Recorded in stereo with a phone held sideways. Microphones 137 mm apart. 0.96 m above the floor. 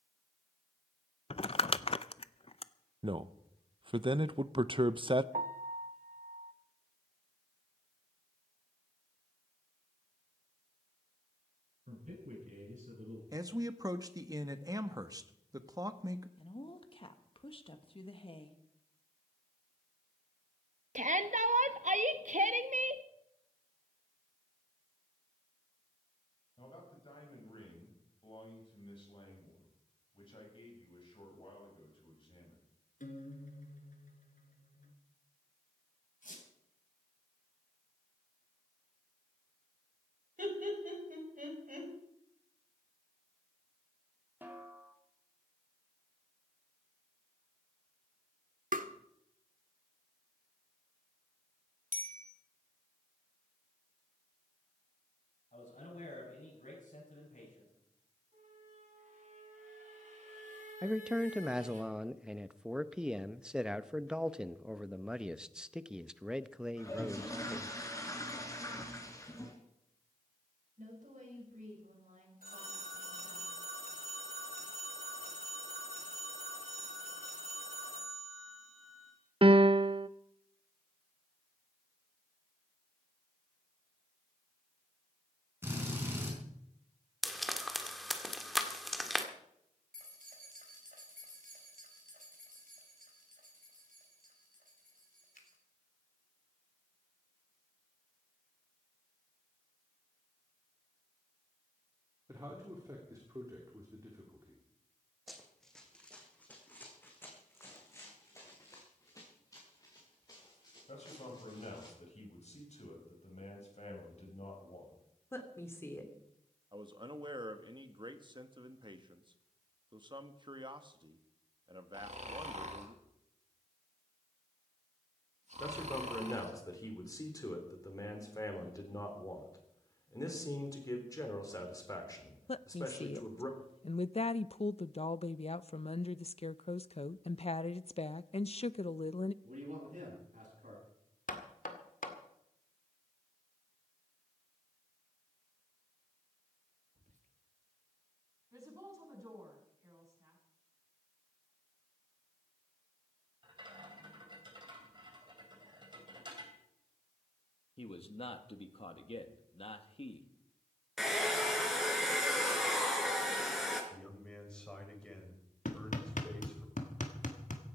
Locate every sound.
1.3 s crumpling: 45° left (ahead or behind), 0.5 m
3.0 s a man speaking: 40° right (ahead or behind), 0.6 m
5.3 s a piano: 75° right (ahead or behind), 0.8 m
11.9 s a man speaking: 65° right (ahead or behind), 10 m
13.3 s a man speaking: 25° right (ahead or behind), 1.0 m
16.4 s a woman speaking: 40° left (ahead or behind), 1.5 m
20.9 s a shout: 65° right (ahead or behind), 1.2 m
26.6 s a man speaking: 40° left (ahead or behind), 7 m
33.0 s a guitar: 75° left (ahead or behind), 3 m
36.2 s a squeak: 80° left, 5 m
40.4 s laughter: 85° right, 5 m
44.4 s a snare drum: 15° right (ahead or behind), 2.5 m
48.7 s tapping: 80° right, 1.4 m
51.9 s a bicycle bell: 75° right (ahead or behind), 3.5 m
55.5 s a man speaking: 70° left (ahead or behind), 8 m
58.3 s a squeak: 65° right (ahead or behind), 4.5 m
60.8 s a man speaking: 5° right (ahead or behind), 0.7 m
66.8 s a toilet flushing: 25° left (ahead or behind), 3 m
70.8 s a woman speaking: 70° right (ahead or behind), 6 m
72.4 s a phone ringing: 85° left, 4 m
79.4 s a piano: 40° right (ahead or behind), 0.6 m
85.6 s a drill: 20° right (ahead or behind), 5.5 m
87.2 s frying: centre (ahead or behind), 1.8 m
89.9 s keys jangling: 85° right, 4 m
95.4 s a finger snap: 80° left, 3 m
102.3 s a man speaking: 25° right (ahead or behind), 2.5 m
105.3 s running footsteps: centre (ahead or behind), 3 m; by 111.9 s 30° left (ahead or behind), 8.5 m
110.9 s a man speaking: 55° left (ahead or behind), 5.5 m
115.3 s a woman speaking: 20° left (ahead or behind), 2.5 m
116.7 s a man speaking: 35° right (ahead or behind), 1.4 m
121.9 s snoring: 55° right (ahead or behind), 2.0 m
125.6 s a man speaking: 25° left (ahead or behind), 3.5 m
132.5 s a woman speaking: 50° left (ahead or behind), 0.5 m
139.4 s a man speaking: 70° right (ahead or behind), 10 m
141.3 s knocking: 75° left (ahead or behind), 1.8 m
146.9 s whispering: 65° right (ahead or behind), 1.6 m
148.5 s a woman speaking: 25° right (ahead or behind), 6.5 m
153.4 s a rattle: 35° right (ahead or behind), 3 m
157.8 s a man speaking: 45° left (ahead or behind), 1.5 m
161.0 s a hair dryer: centre (ahead or behind), 4 m
163.9 s a man speaking: 5° left (ahead or behind), 4.5 m
165.7 s hammering: 70° left (ahead or behind), 1.8 m